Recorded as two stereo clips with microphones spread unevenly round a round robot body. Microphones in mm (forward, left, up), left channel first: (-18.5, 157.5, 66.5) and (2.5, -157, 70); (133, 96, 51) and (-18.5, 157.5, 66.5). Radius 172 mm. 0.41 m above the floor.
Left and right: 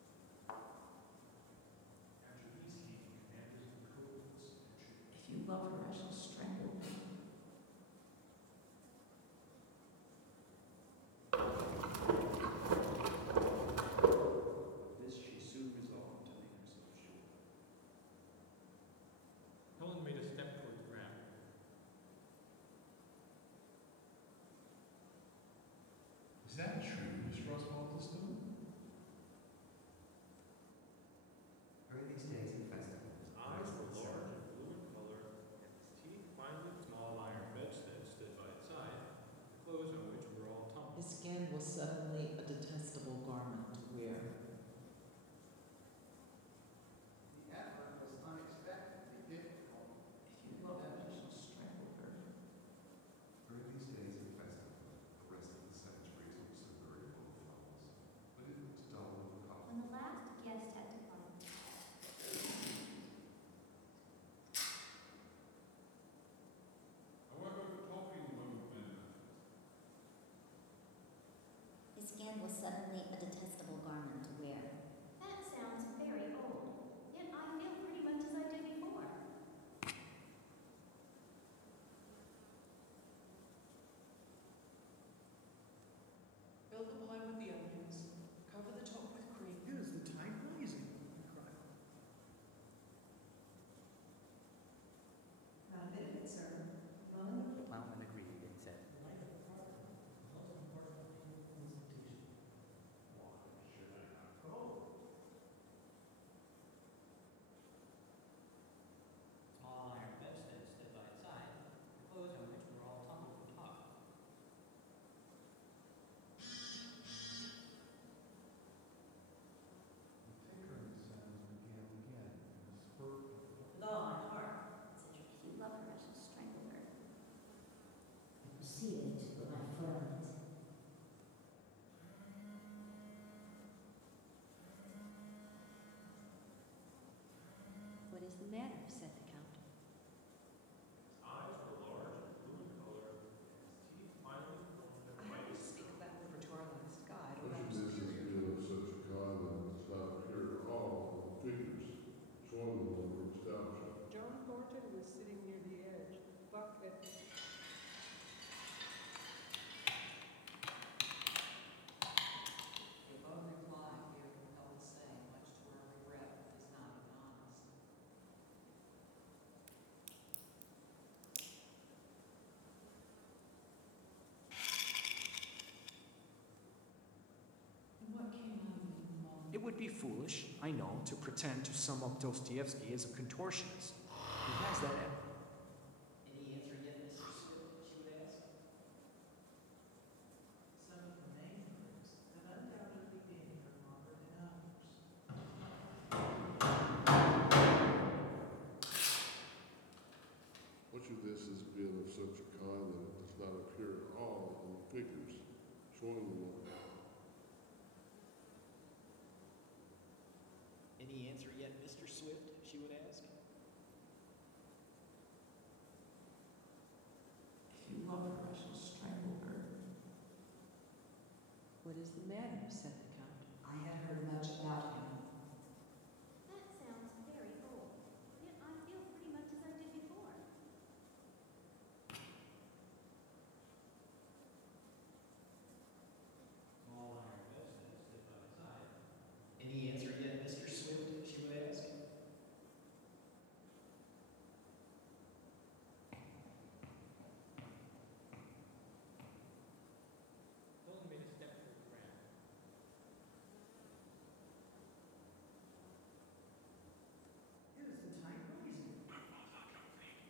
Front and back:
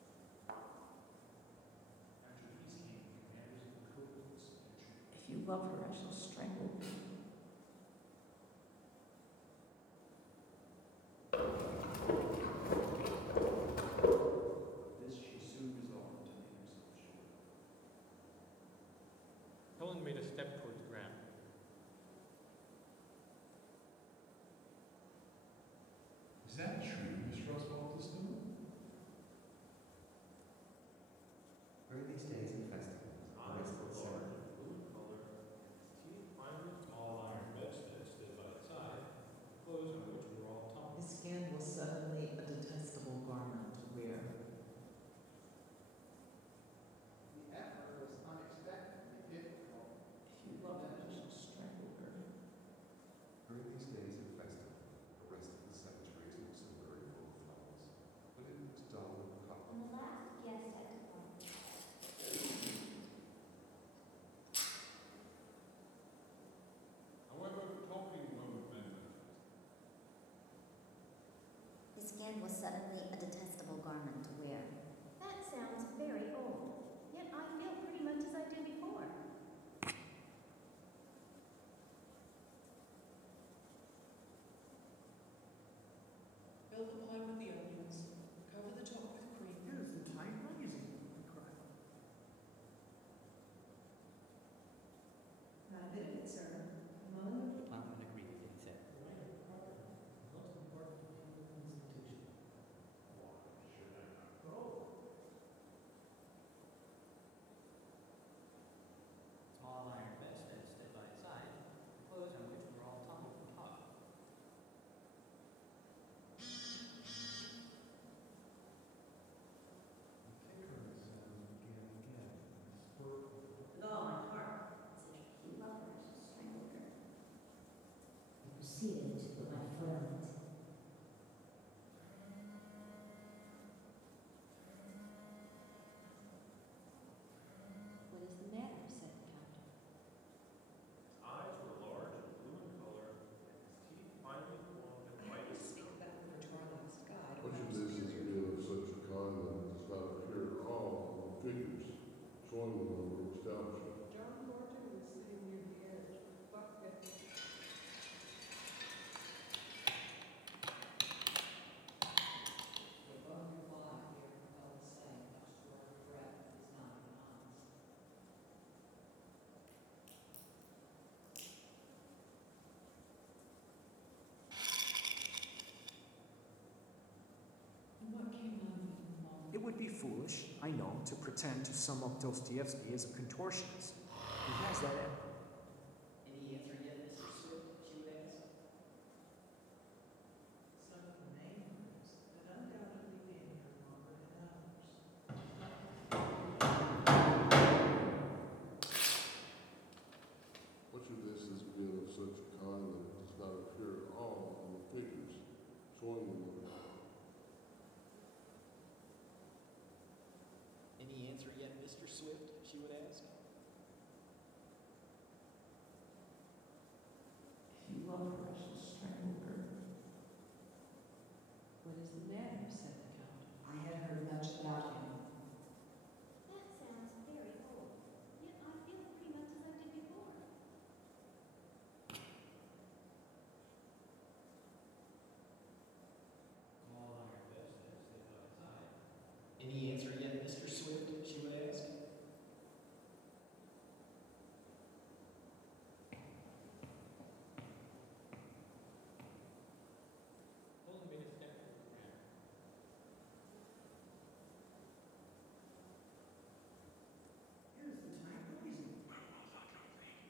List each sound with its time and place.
0.5 s a thud: 140° left, 1.2 m
2.2 s a man speaking: 100° left, 4 m
5.1 s a woman speaking: 50° left, 2 m
6.8 s a snare drum: 65° left, 3.5 m
11.3 s breathing: 45° right, 0.9 m
14.8 s a man speaking: 110° right, 1.6 m
19.8 s a man speaking: 60° left, 1.6 m
26.4 s a man speaking: 155° left, 2.5 m
31.9 s a man speaking: 110° left, 3 m
33.2 s a man speaking: 135° right, 1.4 m
36.8 s a man speaking: 50° right, 1.5 m
41.0 s a woman speaking: 140° right, 1.2 m
47.3 s a woman speaking: 135° right, 4 m
50.3 s a woman speaking: 105° left, 2.5 m
53.5 s a man speaking: 95° left, 3 m
59.7 s a woman speaking: 70° right, 1.8 m
61.4 s tape being pulled: 35° left, 2.0 m
67.3 s a man speaking: 30° left, 2.5 m
72.0 s a woman speaking: 30° left, 1.3 m
75.2 s a woman speaking: 85° left, 2.5 m
79.8 s writing: 75° left, 0.6 m
86.7 s a woman speaking: 5° left, 2.5 m
89.7 s a man speaking: 75° right, 1.3 m
95.7 s a woman speaking: 155° left, 3.5 m
97.6 s a man speaking: 165° left, 1.0 m
98.9 s a man speaking: 105° left, 4 m
103.1 s a man speaking: 165° right, 3 m
109.5 s a man speaking: 90° left, 3 m
116.4 s a phone buzzing: 65° left, 3 m
120.2 s a man speaking: 10° right, 2 m
123.7 s a woman speaking: 165° left, 2.5 m
125.3 s a woman speaking: 120° right, 1.2 m
128.4 s a woman speaking: 140° left, 3.5 m
131.9 s a phone buzzing: 165° left, 3.5 m
138.1 s a woman speaking: 175° right, 0.8 m
141.1 s a man speaking: 75° left, 3 m
145.2 s a woman speaking: straight ahead, 2 m
147.4 s a man speaking: 40° left, 1.8 m
154.1 s a woman speaking: 150° right, 1.2 m
157.0 s a chime: straight ahead, 2.5 m
159.2 s typing on a keyboard: 90° left, 1.0 m
163.0 s a woman speaking: 135° right, 3 m
169.7 s a crack: 90° right, 1.2 m
174.5 s a whoosh: 90° left, 0.7 m
178.0 s a woman speaking: 20° left, 3 m
179.5 s a man speaking: straight ahead, 0.8 m
184.1 s snoring: 175° left, 3 m
186.2 s a man speaking: 80° left, 4 m
190.8 s a woman speaking: 170° left, 4 m
195.3 s hammering: 60° left, 2 m
198.8 s tearing paper: 60° left, 1.8 m
200.9 s a man speaking: 45° right, 1.0 m
206.6 s whispering: 50° right, 1.2 m
211.0 s a man speaking: 130° left, 0.9 m
217.7 s a woman speaking: 100° right, 2.0 m
221.8 s a woman speaking: 155° right, 0.9 m
223.6 s a woman speaking: 115° left, 3.5 m
226.5 s a woman speaking: 5° left, 1.4 m
232.1 s writing: 100° left, 1.3 m
236.8 s a man speaking: 135° right, 3 m
239.6 s a man speaking: 35° left, 3 m
246.1 s footsteps: 10° left, 1.9 m; by 249.3 s 80° left, 4 m
250.8 s a man speaking: 30° right, 1.8 m
257.8 s a man speaking: 175° left, 3 m
259.1 s whispering: 10° right, 0.9 m